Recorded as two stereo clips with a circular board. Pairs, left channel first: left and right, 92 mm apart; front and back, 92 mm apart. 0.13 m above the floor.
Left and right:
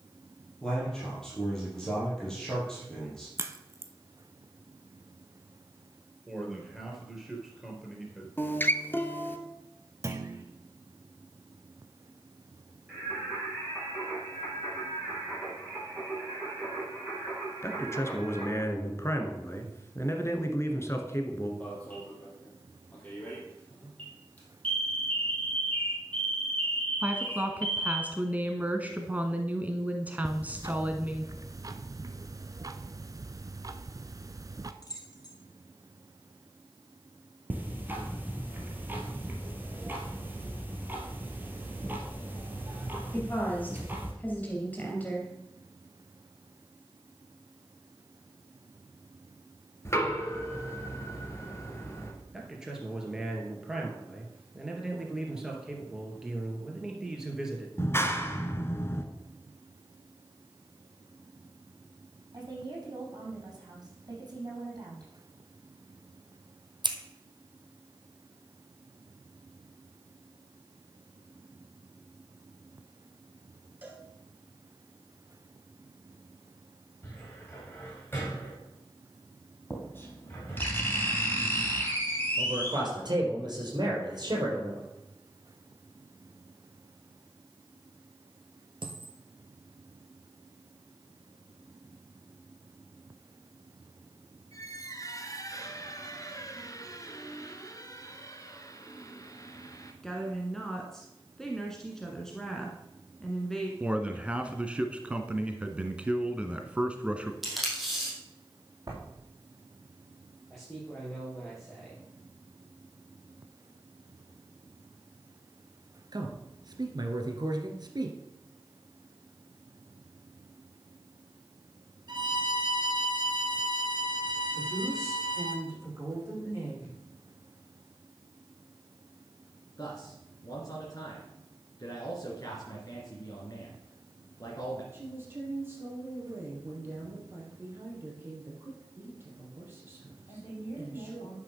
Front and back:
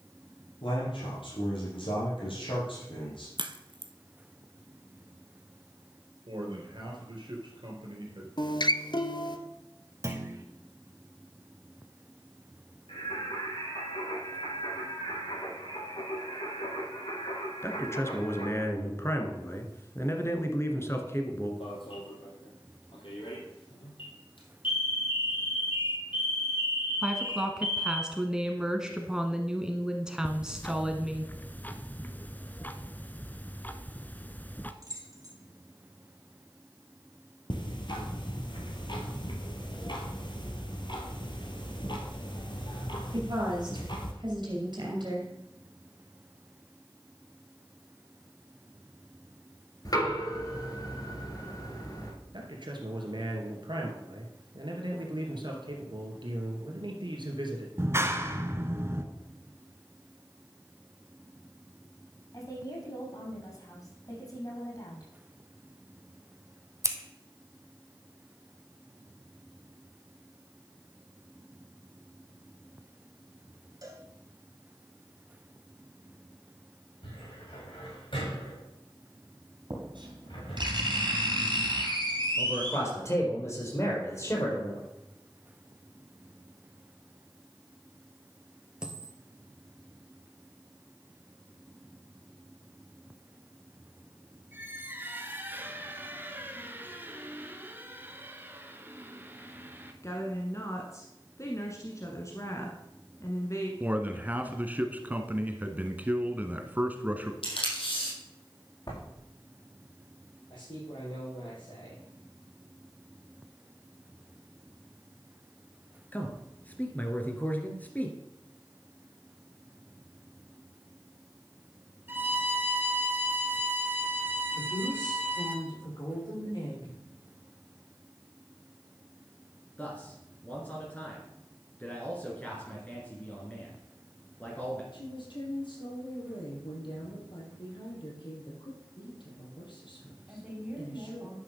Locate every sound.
0.6 s a man speaking: 10° left, 4.5 m
3.4 s a crack: 150° right, 0.8 m
6.3 s a man speaking: 175° right, 3.5 m
8.4 s a guitar: 25° left, 0.8 m
10.0 s a clunk: 135° right, 1.3 m
12.9 s singing: 5° right, 7 m
17.6 s a man speaking: 45° left, 1.5 m
21.6 s an alarm: 15° left, 3.5 m
27.0 s a woman speaking: 115° right, 1.1 m
30.2 s ticking: 65° right, 0.6 m
34.8 s keys jangling: 130° left, 2.5 m
37.5 s ticking: 20° right, 2 m
43.1 s a woman speaking: 160° left, 3 m
49.9 s knocking: 35° left, 2.5 m
52.3 s a man speaking: 170° right, 2.5 m
57.8 s a clap: 135° left, 1.1 m
62.3 s a woman speaking: 45° right, 5 m
66.8 s scissors: 125° right, 1.1 m
73.8 s a cowbell: 155° right, 2 m
77.0 s a cupboard door: 25° left, 5 m
79.7 s writing: 155° left, 3 m
82.4 s a man speaking: 55° right, 4 m
88.8 s a dropped coin: 100° right, 1.5 m
94.5 s a squeak: 120° left, 1.1 m
100.0 s a woman speaking: 10° left, 1.3 m
103.8 s a man speaking: 145° right, 1.1 m
107.4 s tape being pulled: straight ahead, 4 m
108.9 s writing: 40° right, 4.5 m
110.5 s a man speaking: 5° left, 4.5 m
116.1 s a man speaking: 70° right, 1.8 m
122.1 s a violin: 115° right, 1.9 m
124.5 s a woman speaking: 30° right, 7.5 m
129.8 s a man speaking: 70° left, 2.5 m
134.9 s a woman speaking: 25° right, 4 m
140.3 s a woman speaking: 105° left, 4 m